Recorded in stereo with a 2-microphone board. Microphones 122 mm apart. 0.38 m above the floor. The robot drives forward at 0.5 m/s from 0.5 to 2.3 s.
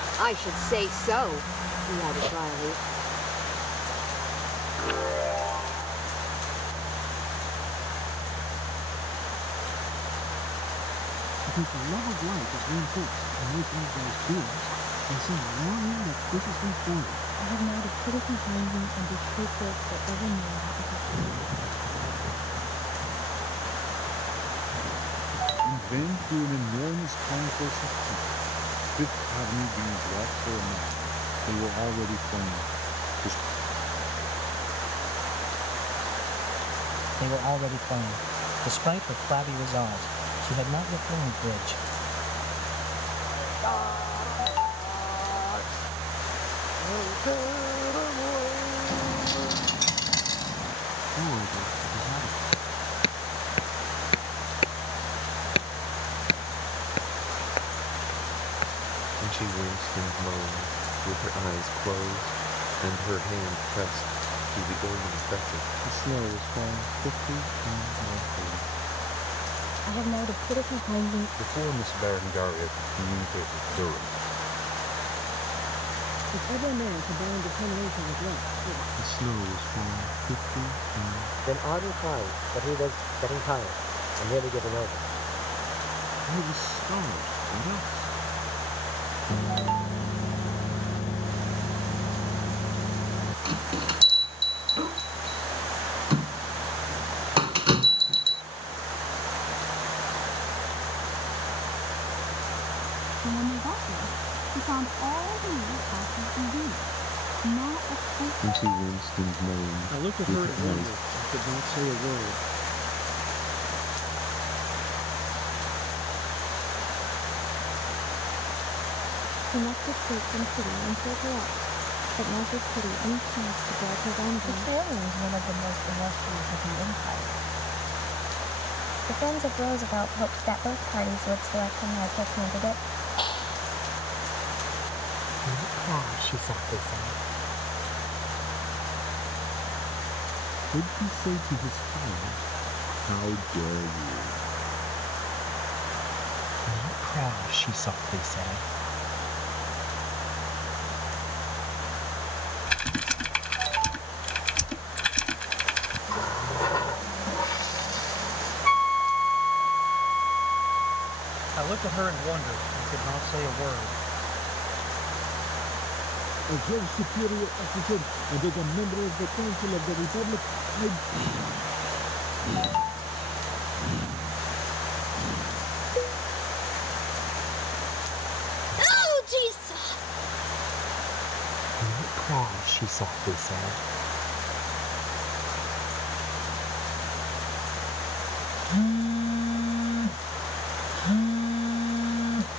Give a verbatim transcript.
I should say so, he added dryly. I think the love of life is reinforced in which one of those beings and some longing that pushes them forward. I have now to put it behind me and be truthful forever more if I can. And then, through an enormous concourse of people, Fifth Avenue being blocked for a mile, they were already playing. They were already playing. Despite her flabby resolve, she had not yet learned bridge. Moreover, it was not a and she winced and moaned, with her eyes closed and her hand pressed to the organ effective. The snow was falling thickly and mournfully. I have now to put it behind me. Before Miss Berengaria could communicate with Durham. If ever a man combined determination with luck, it was. The snow was falling thickly and. Then Auden cried that he was getting tired and nearly giving over. Oh, the stars! What else? And when they got there, she found all the little houses deserted. Not a soul. And she winced and moaned. I looked at her in wonder and could not say a word. He must escape from Kitty and hold her up, but not give Kitty any chance to drag his own down. Italy was one of the most illustrious of the empire. The friends of Roosevelt hoped that both parties would select him as their candidate. "I'm not proud," she softly said. Would he say to his child, "How dare you?" "I'm not proud," she softly said. I looked at her in wonder and could not say a word. As your superior officer and as a member of the Council of the Republic, I... Oh, Jesus! "I'm not proud," she softly said.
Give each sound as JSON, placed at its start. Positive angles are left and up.
{"t": 0.2, "sound": "a woman speaking", "side_deg": 0}
{"t": 2.1, "sound": "a whoosh", "side_deg": -50}
{"t": 4.8, "sound": "a chime", "side_deg": 10}
{"t": 11.5, "sound": "a man speaking", "side_deg": -40}
{"t": 17.4, "sound": "a woman speaking", "side_deg": 40}
{"t": 21.1, "sound": "a crack", "side_deg": -75}
{"t": 25.6, "sound": "a man speaking", "side_deg": -30}
{"t": 31.5, "sound": "a man speaking", "side_deg": -75}
{"t": 37.2, "sound": "a man speaking", "side_deg": -60}
{"t": 43.3, "sound": "singing", "side_deg": 40}
{"t": 48.9, "sound": "a dropped coin", "side_deg": 35}
{"t": 51.2, "sound": "a man speaking", "side_deg": 65}
{"t": 52.5, "sound": "hammering", "side_deg": 50}
{"t": 59.2, "sound": "a man speaking", "side_deg": 5}
{"t": 65.8, "sound": "a man speaking", "side_deg": -70}
{"t": 69.9, "sound": "a woman speaking", "side_deg": 30}
{"t": 71.4, "sound": "a man speaking", "side_deg": 35}
{"t": 76.3, "sound": "a man speaking", "side_deg": -70}
{"t": 79.0, "sound": "a man speaking", "side_deg": -40}
{"t": 81.5, "sound": "a man speaking", "side_deg": 20}
{"t": 86.3, "sound": "a man speaking", "side_deg": -65}
{"t": 89.3, "sound": "a microwave", "side_deg": 75}
{"t": 93.5, "sound": "a bell", "side_deg": -45}
{"t": 103.2, "sound": "a woman speaking", "side_deg": -25}
{"t": 108.4, "sound": "a man speaking", "side_deg": 35}
{"t": 109.9, "sound": "a man speaking", "side_deg": -55}
{"t": 119.5, "sound": "a woman speaking", "side_deg": 40}
{"t": 124.5, "sound": "a woman speaking", "side_deg": -35}
{"t": 129.1, "sound": "a woman speaking", "side_deg": 25}
{"t": 133.2, "sound": "a clap", "side_deg": 40}
{"t": 135.4, "sound": "a woman speaking", "side_deg": 15}
{"t": 140.7, "sound": "a man speaking", "side_deg": 60}
{"t": 146.7, "sound": "a woman speaking", "side_deg": 0}
{"t": 152.7, "sound": "typing on a keyboard", "side_deg": 10}
{"t": 156.1, "sound": "a running tap", "side_deg": 30}
{"t": 158.7, "sound": "a flute", "side_deg": 5}
{"t": 161.6, "sound": "a man speaking", "side_deg": -15}
{"t": 166.5, "sound": "a man speaking", "side_deg": 70}
{"t": 171.1, "sound": "breathing", "side_deg": -55}
{"t": 176.0, "sound": "a cowbell", "side_deg": 35}
{"t": 178.7, "sound": "a shout", "side_deg": 35}
{"t": 181.8, "sound": "a woman speaking", "side_deg": 25}
{"t": 188.7, "sound": "a phone buzzing", "side_deg": 55}